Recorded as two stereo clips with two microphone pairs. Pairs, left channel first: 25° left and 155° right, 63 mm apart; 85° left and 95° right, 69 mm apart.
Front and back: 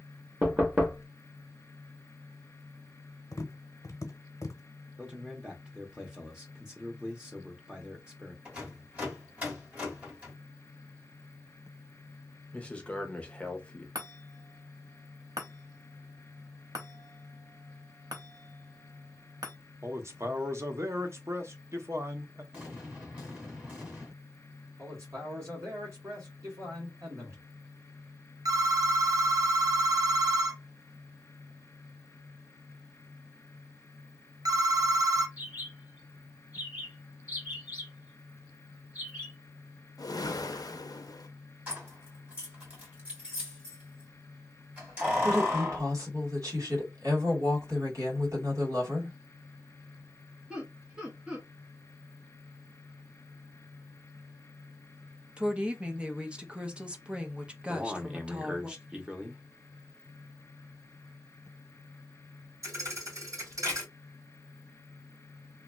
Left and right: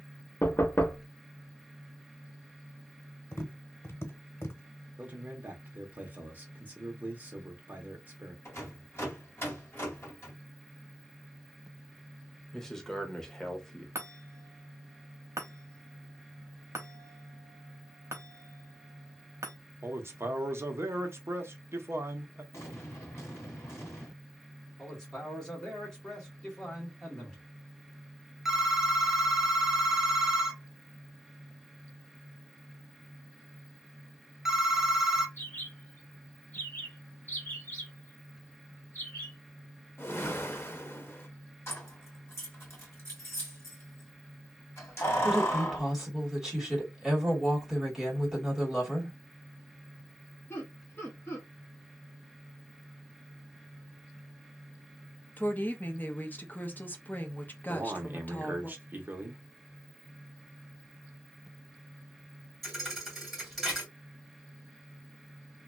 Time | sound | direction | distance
0.4 | knocking | 135° left | 0.7 m
3.3 | tapping | 40° left | 0.9 m
5.0 | a man speaking | 90° right | 0.7 m
8.4 | a rattle | 140° left | 1.8 m
12.5 | a man speaking | 15° left | 0.8 m
13.9 | a chime | 140° right | 0.9 m
19.8 | a man speaking | 130° right | 0.7 m
22.5 | an explosion | 130° left | 1.9 m
24.8 | a man speaking | 165° left | 1.7 m
28.4 | a phone ringing | straight behind | 0.6 m
35.4 | a bird | 140° left | 1.6 m
40.0 | a whoosh | 25° left | 0.5 m
41.7 | keys jangling | 135° left | 2 m
45.2 | a woman speaking | straight behind | 2 m
50.5 | laughter | 130° left | 0.9 m
55.4 | a woman speaking | 135° left | 0.6 m
57.7 | a man speaking | 95° right | 0.7 m
62.6 | a thud | 175° left | 1.9 m